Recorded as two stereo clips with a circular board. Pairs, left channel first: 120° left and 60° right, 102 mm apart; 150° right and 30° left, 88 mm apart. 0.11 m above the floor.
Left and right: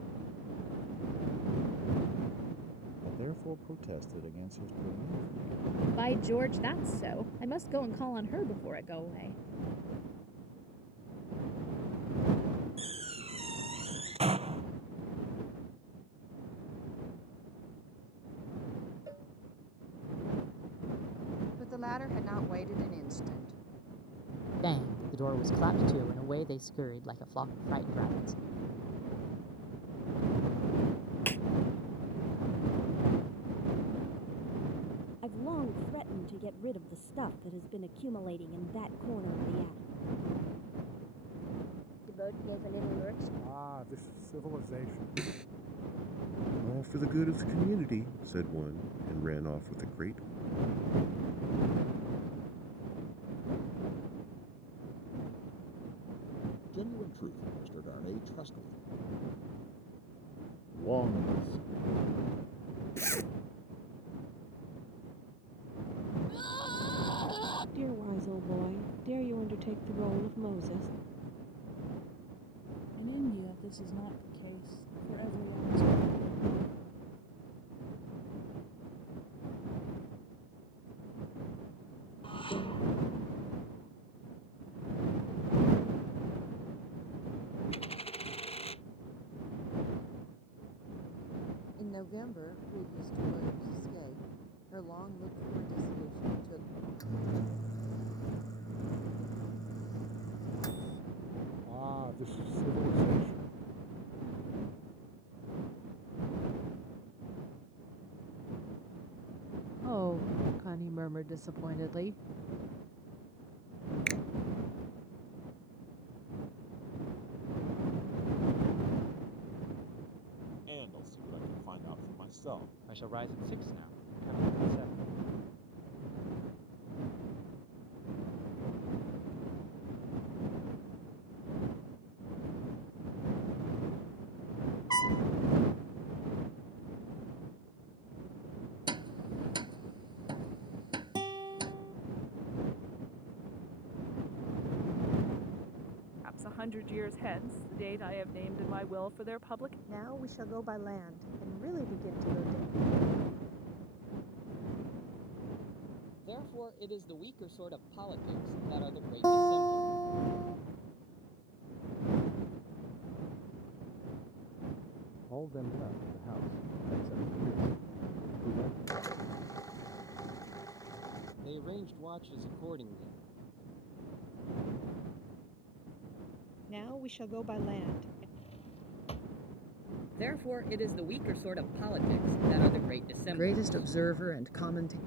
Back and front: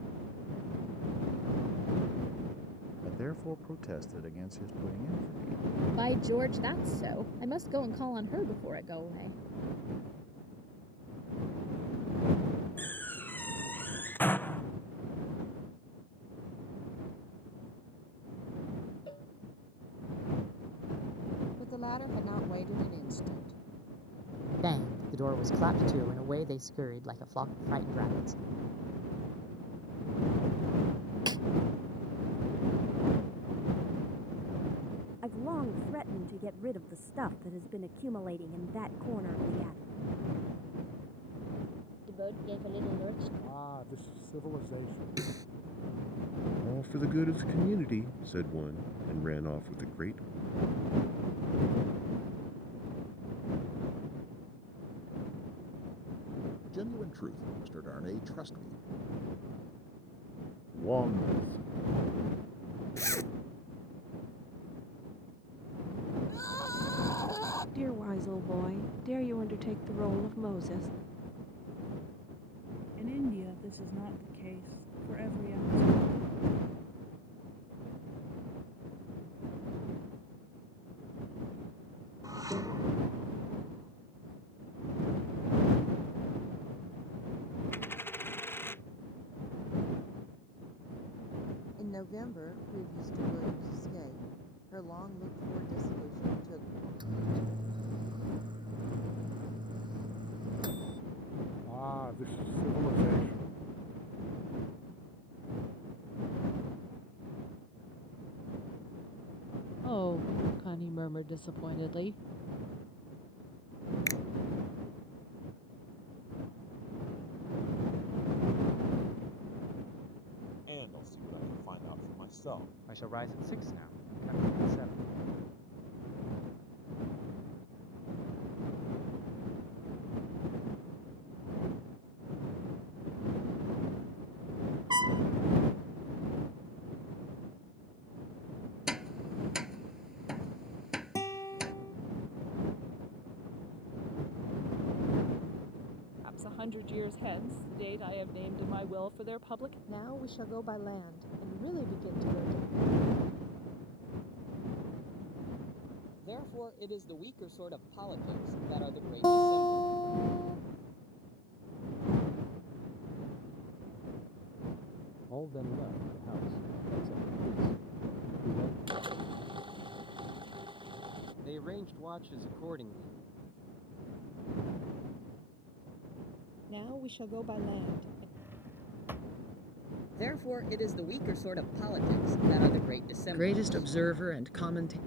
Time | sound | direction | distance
3.0 | a man speaking | 55° right | ?
6.0 | a woman speaking | 60° left | ?
12.8 | a door slam | 80° right | ?
19.1 | a cowbell | 120° right | ?
21.6 | a woman speaking | 145° right | ?
24.6 | a man speaking | 75° left | ?
31.3 | a snare drum | 50° left | ?
35.2 | a woman speaking | 95° left | ?
42.1 | a woman speaking | 55° left | ?
43.4 | a man speaking | 125° right | ?
45.2 | a snare drum | 20° left | ?
46.6 | a man speaking | 95° right | ?
56.7 | a man speaking | 120° left | ?
60.7 | a man speaking | 140° left | ?
63.0 | a zipper | 170° left | ?
66.3 | crying | 155° left | ?
67.8 | a woman speaking | 60° right | ?
73.0 | a woman speaking | 95° left | ?
82.2 | dishes clattering | 80° left | ?
87.7 | a dropped coin | 145° left | ?
91.8 | a woman speaking | 165° left | ?
96.8 | a microwave | 65° left | ?
101.7 | a man speaking | 75° right | ?
109.8 | a woman speaking | 120° right | ?
114.1 | a finger snap | 160° right | ?
120.7 | a man speaking | 105° right | ?
122.9 | a man speaking | 100° right | ?
134.9 | a trumpet | 70° left | ?
138.9 | tapping | 50° right | ?
141.2 | a guitar | 100° right | ?
146.2 | a woman speaking | 10° left | ?
149.9 | a woman speaking | 125° right | ?
156.2 | a man speaking | 165° left | ?
159.2 | a guitar | 175° left | ?
165.3 | a man speaking | straight behind | ?
168.9 | a drill | 60° left | ?
171.4 | a man speaking | 45° right | ?
176.7 | a woman speaking | 35° left | ?
178.4 | a drawer | 100° left | ?
180.2 | a man speaking | 120° right | ?
183.2 | a woman speaking | 120° left | ?